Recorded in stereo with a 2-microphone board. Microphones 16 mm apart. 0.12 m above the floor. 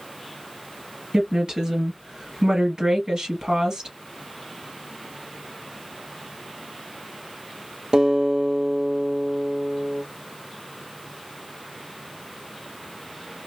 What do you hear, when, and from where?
1.1 s a woman speaking: 40° right (ahead or behind), 2 m
7.9 s a guitar: 45° right (ahead or behind), 1.3 m